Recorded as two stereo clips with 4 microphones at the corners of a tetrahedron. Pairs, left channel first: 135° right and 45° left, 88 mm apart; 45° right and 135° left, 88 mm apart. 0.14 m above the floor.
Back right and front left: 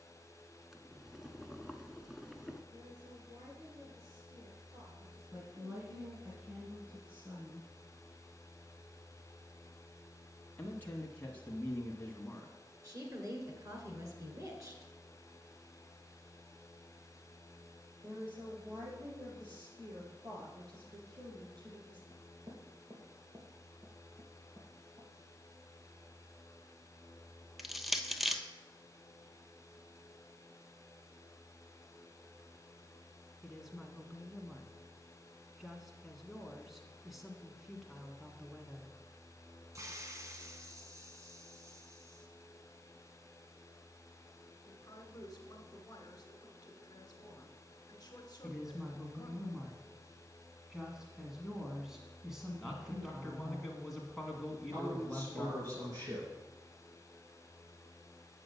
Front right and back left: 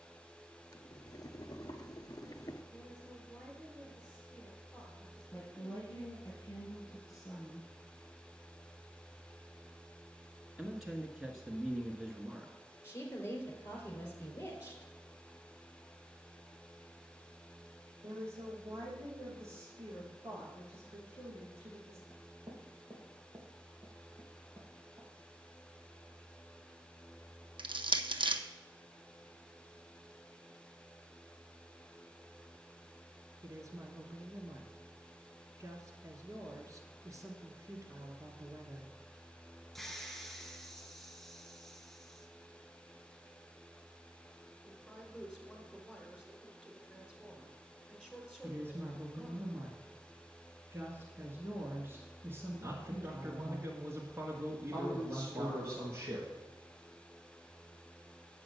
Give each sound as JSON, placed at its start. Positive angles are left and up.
{"t": 0.7, "sound": "boiling", "azimuth_deg": -40, "distance_m": 0.7}
{"t": 2.7, "sound": "a woman speaking", "azimuth_deg": 50, "distance_m": 3.0}
{"t": 5.3, "sound": "a woman speaking", "azimuth_deg": -20, "distance_m": 1.9}
{"t": 10.6, "sound": "a man speaking", "azimuth_deg": -150, "distance_m": 1.0}
{"t": 12.8, "sound": "a woman speaking", "azimuth_deg": 5, "distance_m": 2.5}
{"t": 18.0, "sound": "a woman speaking", "azimuth_deg": 80, "distance_m": 5.0}
{"t": 22.1, "sound": "knocking", "azimuth_deg": 85, "distance_m": 3.0}
{"t": 27.6, "sound": "crushing", "azimuth_deg": 135, "distance_m": 0.7}
{"t": 33.4, "sound": "a woman speaking", "azimuth_deg": 135, "distance_m": 1.6}
{"t": 39.8, "sound": "a hiss", "azimuth_deg": 40, "distance_m": 1.1}
{"t": 44.6, "sound": "a woman speaking", "azimuth_deg": -125, "distance_m": 1.5}
{"t": 48.4, "sound": "a woman speaking", "azimuth_deg": 125, "distance_m": 1.6}
{"t": 52.6, "sound": "a man speaking", "azimuth_deg": 140, "distance_m": 1.3}
{"t": 54.7, "sound": "a man speaking", "azimuth_deg": 85, "distance_m": 3.0}